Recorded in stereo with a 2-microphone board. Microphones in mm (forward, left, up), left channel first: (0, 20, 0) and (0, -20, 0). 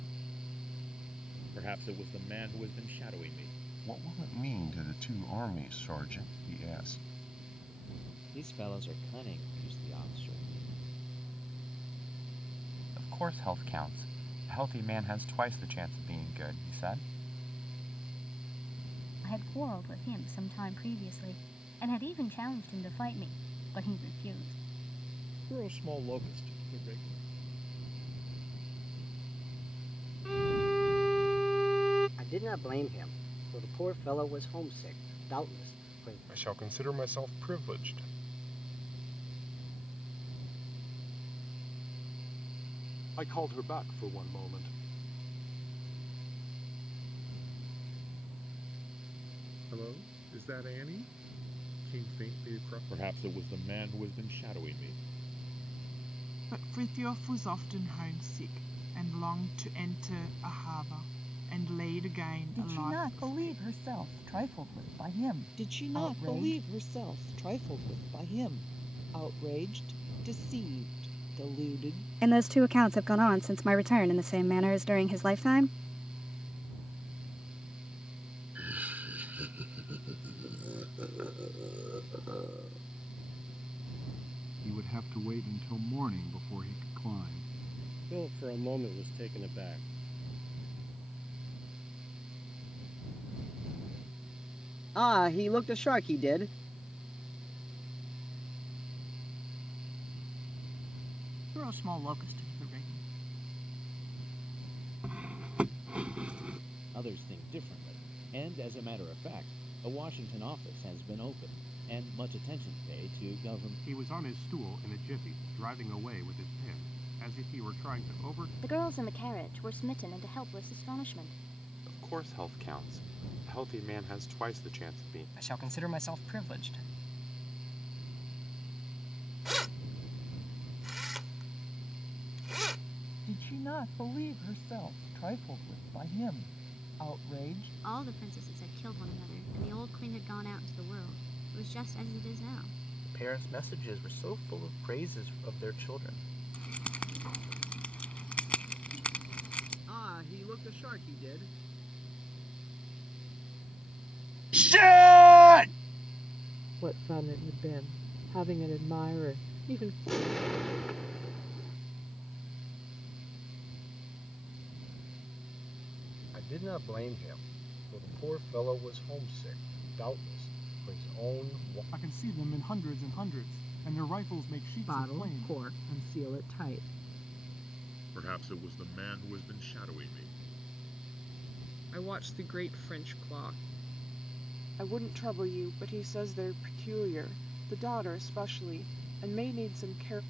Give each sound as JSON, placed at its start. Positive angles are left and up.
{"t": 1.6, "sound": "a man speaking", "side_deg": -50}
{"t": 3.9, "sound": "a man speaking", "side_deg": 30}
{"t": 8.3, "sound": "a man speaking", "side_deg": 15}
{"t": 13.0, "sound": "a man speaking", "side_deg": -50}
{"t": 19.2, "sound": "a woman speaking", "side_deg": 70}
{"t": 25.5, "sound": "a man speaking", "side_deg": -25}
{"t": 30.2, "sound": "a violin", "side_deg": -5}
{"t": 32.2, "sound": "a man speaking", "side_deg": 40}
{"t": 36.3, "sound": "a man speaking", "side_deg": -40}
{"t": 43.2, "sound": "a man speaking", "side_deg": 55}
{"t": 49.7, "sound": "a man speaking", "side_deg": -80}
{"t": 52.9, "sound": "a man speaking", "side_deg": -80}
{"t": 56.5, "sound": "a woman speaking", "side_deg": -20}
{"t": 62.5, "sound": "a woman speaking", "side_deg": -75}
{"t": 65.6, "sound": "a woman speaking", "side_deg": -10}
{"t": 72.2, "sound": "a woman speaking", "side_deg": -10}
{"t": 78.5, "sound": "laughter", "side_deg": -45}
{"t": 84.6, "sound": "a man speaking", "side_deg": -40}
{"t": 88.1, "sound": "a man speaking", "side_deg": -40}
{"t": 95.0, "sound": "a man speaking", "side_deg": 20}
{"t": 101.5, "sound": "a man speaking", "side_deg": -55}
{"t": 105.0, "sound": "cutlery clinking", "side_deg": -35}
{"t": 106.9, "sound": "a man speaking", "side_deg": -65}
{"t": 113.9, "sound": "a man speaking", "side_deg": -20}
{"t": 118.6, "sound": "a woman speaking", "side_deg": 45}
{"t": 121.9, "sound": "a man speaking", "side_deg": -5}
{"t": 125.4, "sound": "a man speaking", "side_deg": 15}
{"t": 129.4, "sound": "keys jangling", "side_deg": -5}
{"t": 133.3, "sound": "a woman speaking", "side_deg": 70}
{"t": 137.8, "sound": "a woman speaking", "side_deg": 15}
{"t": 143.1, "sound": "a man speaking", "side_deg": 65}
{"t": 146.5, "sound": "keys jangling", "side_deg": 35}
{"t": 149.9, "sound": "a man speaking", "side_deg": -35}
{"t": 154.5, "sound": "a shout", "side_deg": -30}
{"t": 156.8, "sound": "a woman speaking", "side_deg": -45}
{"t": 160.1, "sound": "an explosion", "side_deg": 10}
{"t": 166.3, "sound": "a man speaking", "side_deg": 25}
{"t": 171.9, "sound": "a man speaking", "side_deg": 80}
{"t": 174.9, "sound": "a woman speaking", "side_deg": 30}
{"t": 178.2, "sound": "a man speaking", "side_deg": 15}
{"t": 181.9, "sound": "a woman speaking", "side_deg": 0}
{"t": 184.8, "sound": "a woman speaking", "side_deg": -10}